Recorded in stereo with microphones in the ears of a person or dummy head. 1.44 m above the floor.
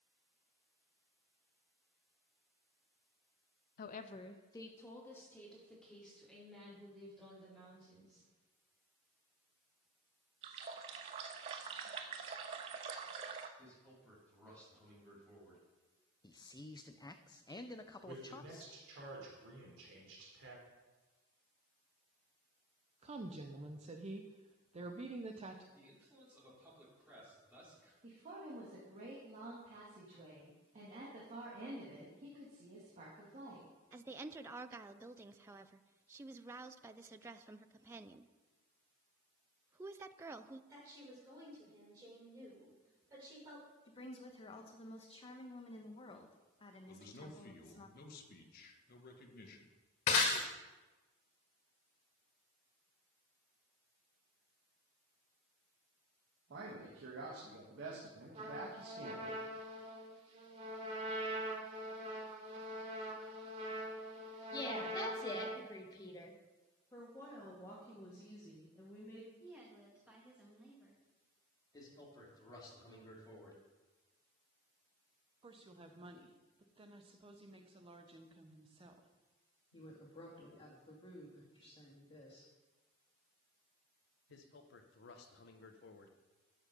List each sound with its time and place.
3.8 s a woman speaking: 55° left (ahead or behind), 0.8 m; by 8.2 s 5° right (ahead or behind), 6.5 m
10.4 s a running tap: 25° right (ahead or behind), 0.7 m
13.6 s a man speaking: 5° left (ahead or behind), 6.5 m
16.2 s a man speaking: 20° left (ahead or behind), 0.5 m
18.0 s a man speaking: 85° right, 4 m
23.0 s a woman speaking: 30° right (ahead or behind), 0.7 m
25.7 s a man speaking: 15° right (ahead or behind), 5 m
28.0 s a woman speaking: 35° right (ahead or behind), 2 m
33.9 s a woman speaking: 15° right (ahead or behind), 0.5 m
40.7 s a woman speaking: 25° right (ahead or behind), 5.5 m
43.9 s a woman speaking: 30° left (ahead or behind), 1.2 m
46.9 s a man speaking: 55° left (ahead or behind), 1.7 m
50.1 s breaking glass: 35° left (ahead or behind), 1.3 m
56.5 s a man speaking: 65° right (ahead or behind), 1.6 m
58.4 s a trumpet: 45° right (ahead or behind), 2.5 m
64.5 s a woman speaking: 25° left (ahead or behind), 1.9 m
66.9 s a woman speaking: 10° left (ahead or behind), 1.7 m
69.4 s a woman speaking: 10° right (ahead or behind), 2.5 m
71.7 s a man speaking: 20° left (ahead or behind), 3 m
75.4 s a woman speaking: 30° right (ahead or behind), 1.0 m
79.7 s a woman speaking: 25° left (ahead or behind), 2.5 m
84.3 s a man speaking: 65° left (ahead or behind), 1.1 m